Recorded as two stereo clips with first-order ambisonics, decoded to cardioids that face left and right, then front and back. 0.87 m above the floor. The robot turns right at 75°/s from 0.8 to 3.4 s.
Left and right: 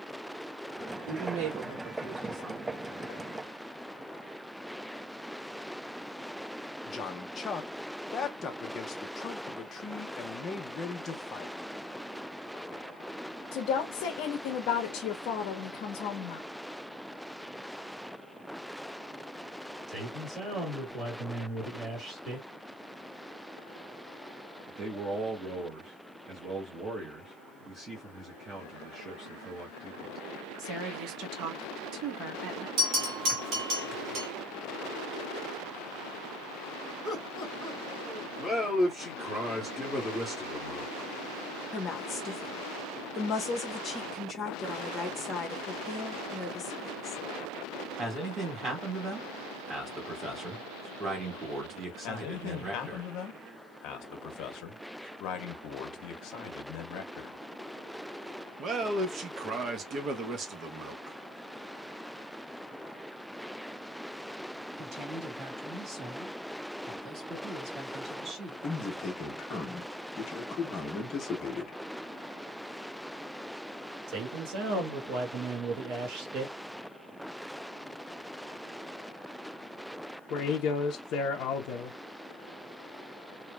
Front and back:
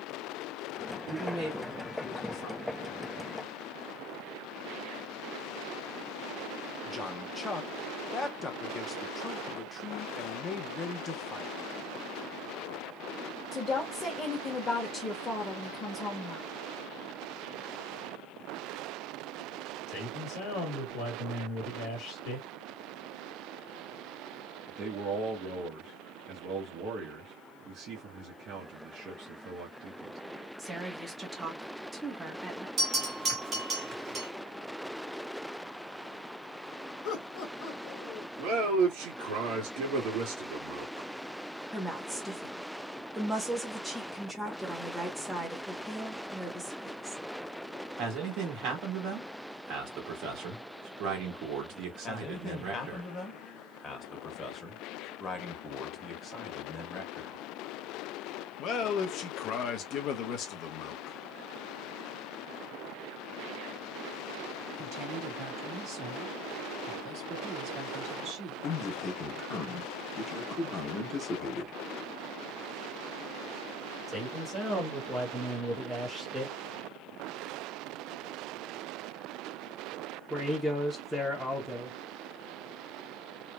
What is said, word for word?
Maybe. Johnny Chuck backed up against the trunk of a tree and made ready to fight. So don't say anything about it to your father when he comes home now. Safe and sound, replied the man with the gash stick. They were all rowers, as well as warriors. We see from his account of the ships in Philoctetes. Sarah used to talk to her at night. Well, if she cries, give her the rest of the rope. Her mouth stiffened. The muscles of the cheek contracted on the right side of her pale, nervous face. Has anything happened to them? Asked the professor, striding towards the excited Ned Rector. Asked the professor, striding towards the excited Ned Rector. Well, if she cries, give her the rest of the milk. Continued adventuring soon. This was back into the sheep. Things have taken a turn, which I could not have anticipated. Safe and sound, replied the man with the ash stick. Where he goes, there I'll go.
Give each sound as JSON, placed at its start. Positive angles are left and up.
{"t": 1.1, "sound": "a woman speaking", "azimuth_deg": -130, "distance_m": 0.9}
{"t": 6.8, "sound": "a man speaking", "azimuth_deg": 55, "distance_m": 0.5}
{"t": 13.5, "sound": "a woman speaking", "azimuth_deg": 70, "distance_m": 0.8}
{"t": 19.9, "sound": "a man speaking", "azimuth_deg": -10, "distance_m": 1.5}
{"t": 24.7, "sound": "a man speaking", "azimuth_deg": -150, "distance_m": 0.8}
{"t": 30.6, "sound": "a woman speaking", "azimuth_deg": -100, "distance_m": 0.7}
{"t": 32.8, "sound": "a bell", "azimuth_deg": -120, "distance_m": 1.7}
{"t": 37.0, "sound": "laughter", "azimuth_deg": 25, "distance_m": 1.1}
{"t": 38.4, "sound": "a man speaking", "azimuth_deg": 180, "distance_m": 1.5}
{"t": 41.7, "sound": "a woman speaking", "azimuth_deg": 95, "distance_m": 0.8}
{"t": 48.0, "sound": "a man speaking", "azimuth_deg": -155, "distance_m": 1.4}
{"t": 52.0, "sound": "a man speaking", "azimuth_deg": 60, "distance_m": 0.9}
{"t": 58.6, "sound": "a man speaking", "azimuth_deg": -35, "distance_m": 0.7}
{"t": 64.8, "sound": "a woman speaking", "azimuth_deg": -140, "distance_m": 1.7}
{"t": 68.6, "sound": "a man speaking", "azimuth_deg": 40, "distance_m": 0.9}
{"t": 74.1, "sound": "a man speaking", "azimuth_deg": -95, "distance_m": 1.1}
{"t": 80.3, "sound": "a man speaking", "azimuth_deg": 95, "distance_m": 0.5}